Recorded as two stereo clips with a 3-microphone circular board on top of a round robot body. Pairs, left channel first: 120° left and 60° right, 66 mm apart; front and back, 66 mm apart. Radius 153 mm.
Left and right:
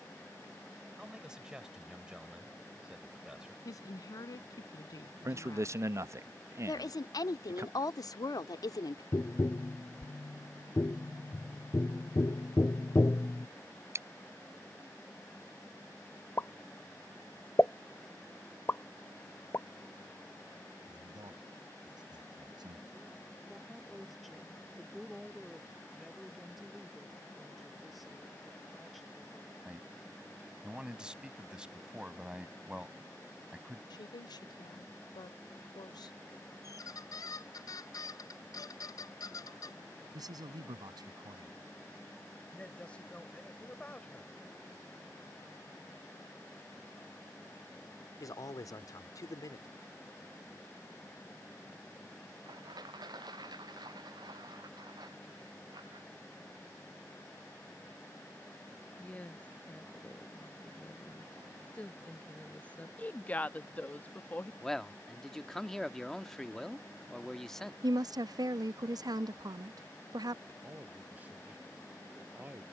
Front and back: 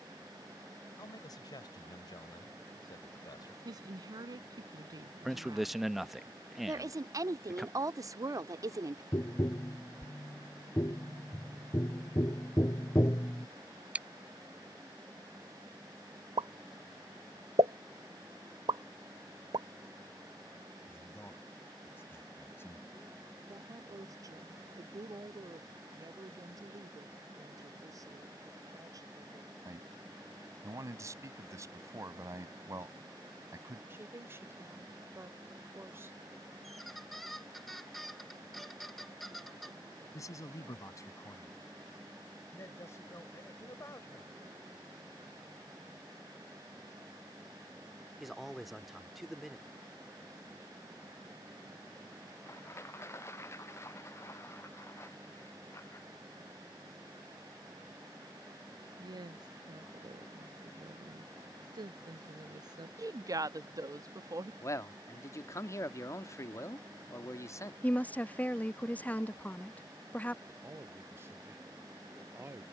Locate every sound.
1.0 s a man speaking: 20° left
3.6 s a woman speaking: 155° left
5.2 s a man speaking: 95° right
6.7 s a woman speaking: 145° left
9.1 s tapping: 60° left
13.9 s chewing: 110° right
16.4 s a pop: 175° right
20.9 s a man speaking: 55° right
23.5 s a woman speaking: 150° right
29.6 s a man speaking: 135° right
33.9 s a woman speaking: 125° left
36.6 s a squeak: 90° left
40.1 s a man speaking: 40° right
42.5 s a man speaking: 50° left
48.2 s a man speaking: 90° left
52.5 s crushing: 50° right
59.0 s a woman speaking: 165° right
63.0 s a woman speaking: 175° right
64.6 s a man speaking: 40° left
67.8 s a woman speaking: 65° right
70.5 s a man speaking: 125° right